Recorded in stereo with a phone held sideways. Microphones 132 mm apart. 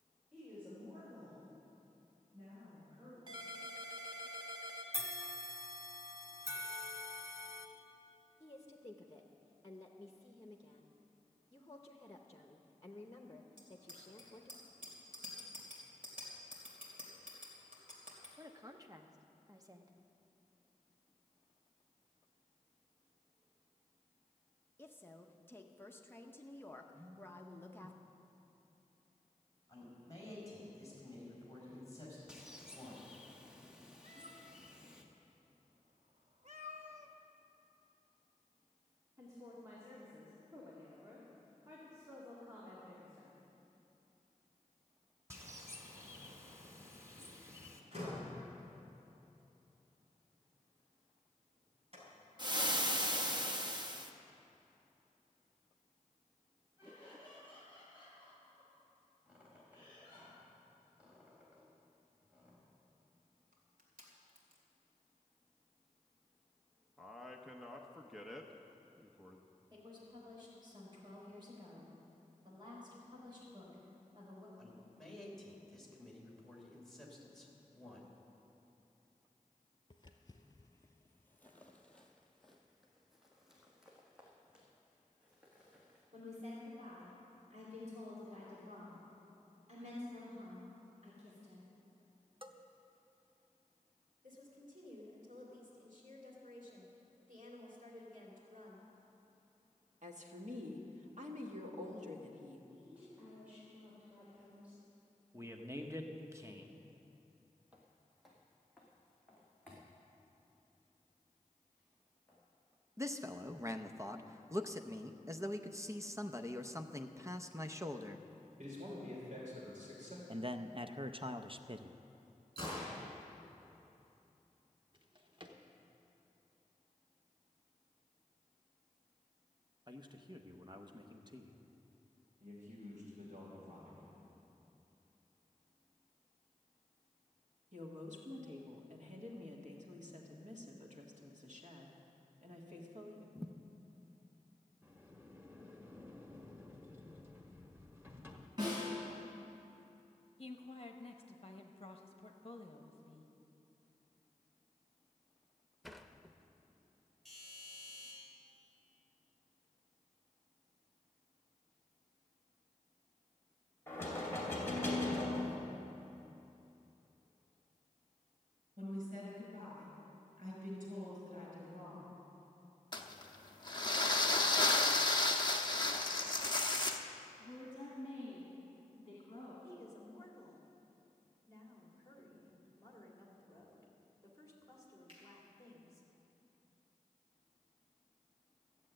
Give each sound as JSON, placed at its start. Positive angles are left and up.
{"t": 0.3, "sound": "a woman speaking", "side_deg": -10, "distance_m": 4.0}
{"t": 3.3, "sound": "a ringtone", "side_deg": -35, "distance_m": 1.5}
{"t": 4.9, "sound": "a bell", "side_deg": -20, "distance_m": 1.1}
{"t": 8.4, "sound": "a woman speaking", "side_deg": 25, "distance_m": 0.8}
{"t": 13.6, "sound": "a bicycle bell", "side_deg": -75, "distance_m": 2.5}
{"t": 18.4, "sound": "a woman speaking", "side_deg": -25, "distance_m": 0.9}
{"t": 24.8, "sound": "a woman speaking", "side_deg": 15, "distance_m": 0.8}
{"t": 26.9, "sound": "a phone buzzing", "side_deg": -40, "distance_m": 1.1}
{"t": 29.7, "sound": "a man speaking", "side_deg": 25, "distance_m": 5.0}
{"t": 32.3, "sound": "a bird", "side_deg": -5, "distance_m": 1.2}
{"t": 34.0, "sound": "a cat meowing", "side_deg": -55, "distance_m": 1.0}
{"t": 39.2, "sound": "a woman speaking", "side_deg": -20, "distance_m": 2.0}
{"t": 45.3, "sound": "a bird", "side_deg": -20, "distance_m": 1.8}
{"t": 47.9, "sound": "a door slam", "side_deg": -45, "distance_m": 4.5}
{"t": 52.4, "sound": "frying", "side_deg": -35, "distance_m": 0.8}
{"t": 56.8, "sound": "laughter", "side_deg": 25, "distance_m": 5.5}
{"t": 59.2, "sound": "a squeak", "side_deg": -10, "distance_m": 3.5}
{"t": 63.5, "sound": "crushing", "side_deg": -85, "distance_m": 2.5}
{"t": 67.0, "sound": "a man speaking", "side_deg": 0, "distance_m": 0.8}
{"t": 69.7, "sound": "a woman speaking", "side_deg": -35, "distance_m": 4.0}
{"t": 74.6, "sound": "a man speaking", "side_deg": 5, "distance_m": 2.5}
{"t": 79.9, "sound": "footsteps", "side_deg": 35, "distance_m": 0.9}
{"t": 86.1, "sound": "a woman speaking", "side_deg": -55, "distance_m": 3.0}
{"t": 92.4, "sound": "a bell", "side_deg": -40, "distance_m": 0.8}
{"t": 94.2, "sound": "a woman speaking", "side_deg": -70, "distance_m": 2.5}
{"t": 100.0, "sound": "a woman speaking", "side_deg": -60, "distance_m": 1.5}
{"t": 102.7, "sound": "a woman speaking", "side_deg": -10, "distance_m": 4.0}
{"t": 105.3, "sound": "a man speaking", "side_deg": -20, "distance_m": 1.0}
{"t": 107.7, "sound": "footsteps", "side_deg": -10, "distance_m": 1.8}
{"t": 113.0, "sound": "a man speaking", "side_deg": -20, "distance_m": 0.6}
{"t": 118.6, "sound": "a man speaking", "side_deg": -65, "distance_m": 3.0}
{"t": 120.3, "sound": "a man speaking", "side_deg": -40, "distance_m": 0.5}
{"t": 122.6, "sound": "a gunshot", "side_deg": 30, "distance_m": 5.0}
{"t": 124.9, "sound": "a drawer", "side_deg": -35, "distance_m": 1.0}
{"t": 129.9, "sound": "a man speaking", "side_deg": -30, "distance_m": 0.9}
{"t": 132.4, "sound": "a man speaking", "side_deg": -80, "distance_m": 2.5}
{"t": 137.7, "sound": "a woman speaking", "side_deg": -60, "distance_m": 1.8}
{"t": 143.3, "sound": "a thud", "side_deg": 0, "distance_m": 0.6}
{"t": 144.8, "sound": "a sliding door", "side_deg": -15, "distance_m": 1.1}
{"t": 148.6, "sound": "a snare drum", "side_deg": -30, "distance_m": 5.0}
{"t": 150.4, "sound": "a woman speaking", "side_deg": 45, "distance_m": 1.1}
{"t": 155.8, "sound": "a sliding door", "side_deg": 0, "distance_m": 0.6}
{"t": 157.2, "sound": "a doorbell", "side_deg": 0, "distance_m": 5.0}
{"t": 163.9, "sound": "knocking", "side_deg": 15, "distance_m": 2.5}
{"t": 168.8, "sound": "a woman speaking", "side_deg": -80, "distance_m": 5.5}
{"t": 172.9, "sound": "crumpling", "side_deg": 35, "distance_m": 0.8}
{"t": 177.4, "sound": "a woman speaking", "side_deg": 45, "distance_m": 2.0}
{"t": 179.6, "sound": "a woman speaking", "side_deg": 25, "distance_m": 2.5}
{"t": 185.1, "sound": "a finger snap", "side_deg": -40, "distance_m": 4.5}